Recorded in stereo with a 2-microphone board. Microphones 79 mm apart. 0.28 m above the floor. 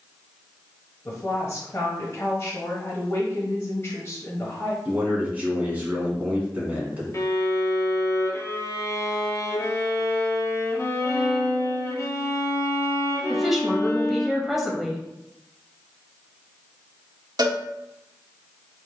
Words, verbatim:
The flask found at Calshor had awakened his interest in the high. He wondered if Julius really believed the men. The fishmonger will be here presently.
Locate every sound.
1.1 s a woman speaking: 35° left (ahead or behind), 1.2 m
4.8 s a man speaking: 20° right (ahead or behind), 2.0 m
7.1 s a violin: 35° left (ahead or behind), 0.9 m
13.3 s a woman speaking: 5° right (ahead or behind), 1.0 m
17.4 s a cowbell: 60° right (ahead or behind), 0.7 m